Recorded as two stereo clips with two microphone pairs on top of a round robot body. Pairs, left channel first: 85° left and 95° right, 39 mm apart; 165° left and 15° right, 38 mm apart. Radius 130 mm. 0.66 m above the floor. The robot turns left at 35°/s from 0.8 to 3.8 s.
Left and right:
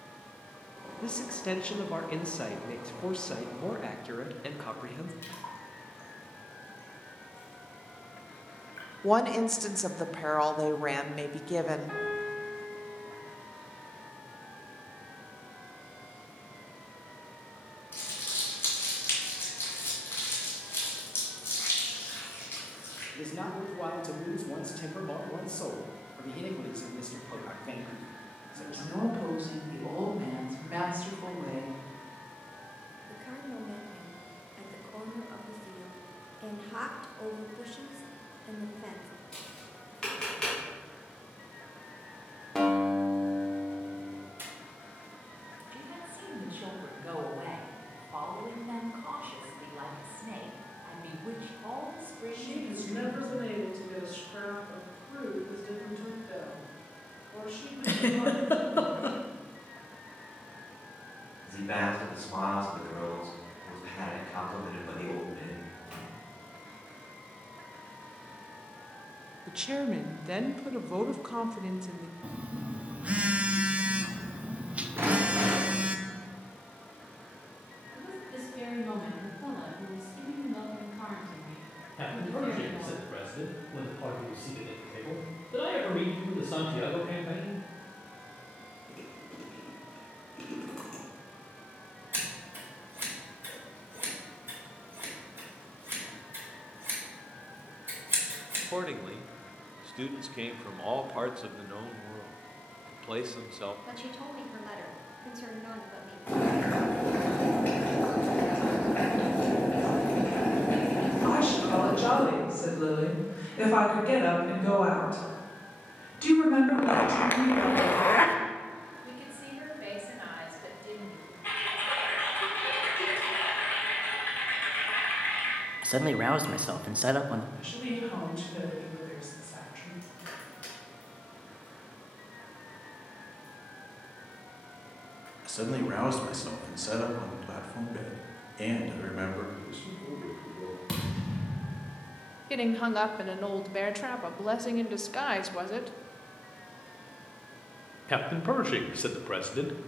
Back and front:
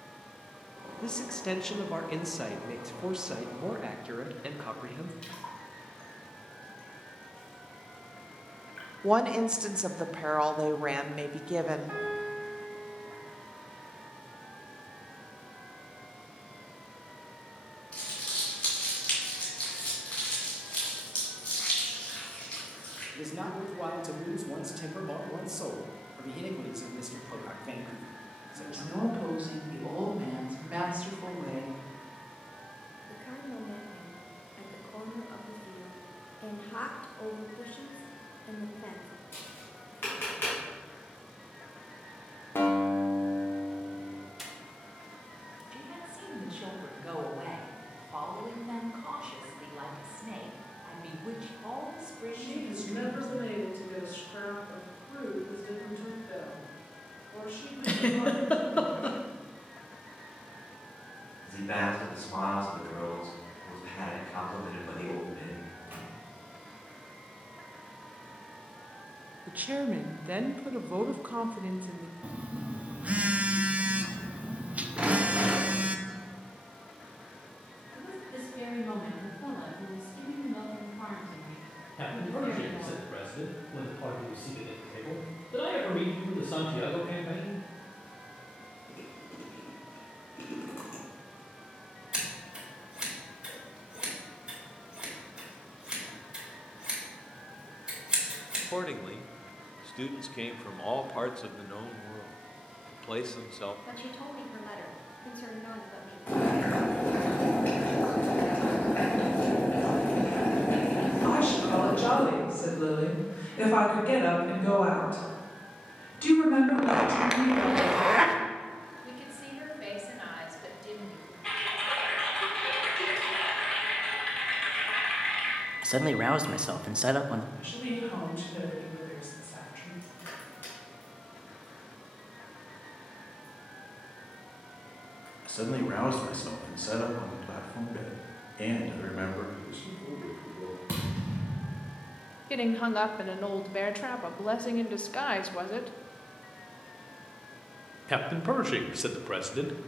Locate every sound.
1.0 s a man speaking: 120° left, 0.8 m; by 5.1 s 25° left, 0.8 m
5.2 s a splash: 95° left, 0.6 m
9.0 s a woman speaking: 25° left, 0.6 m
11.9 s a piano: 15° right, 1.7 m
17.9 s crumpling: 115° left, 2.5 m
23.1 s a man speaking: 55° left, 1.3 m
28.6 s a woman speaking: 60° right, 1.9 m
33.1 s a woman speaking: straight behind, 1.0 m
39.3 s tapping: 155° left, 3 m
42.5 s a guitar: 165° left, 0.8 m
44.4 s breathing: 100° right, 1.6 m
45.7 s a woman speaking: 75° right, 1.6 m
52.3 s a woman speaking: 145° left, 3 m
57.8 s a giggle: 110° left, 0.7 m
61.5 s a man speaking: 140° left, 3 m
65.7 s a microwave: 35° right, 2 m
69.5 s a woman speaking: 25° right, 0.6 m
72.2 s a phone buzzing: 45° right, 0.6 m
75.0 s a rattle: 70° right, 1.4 m
77.9 s a woman speaking: 165° left, 3 m
82.0 s a man speaking: 130° left, 1.2 m
88.9 s chewing: 160° left, 2.5 m
92.1 s scissors: 75° right, 2.5 m
98.7 s a man speaking: 150° right, 0.6 m
103.8 s a woman speaking: 165° right, 1.1 m
106.3 s boiling: 130° left, 2.5 m
111.2 s a woman speaking: 135° left, 3 m
116.7 s a zipper: 60° left, 0.6 m
119.0 s a woman speaking: 100° right, 1.8 m
121.4 s typing on a keyboard: 100° left, 1.8 m
125.8 s a man speaking: 60° right, 0.5 m
127.6 s a woman speaking: 150° left, 3.5 m
130.0 s crushing: 140° left, 2.5 m
135.4 s a man speaking: 170° left, 1.4 m
139.6 s a man speaking: 35° right, 1.9 m
140.9 s a thud: 5° right, 0.7 m
142.5 s a woman speaking: 150° left, 0.6 m
148.1 s a man speaking: 60° left, 0.8 m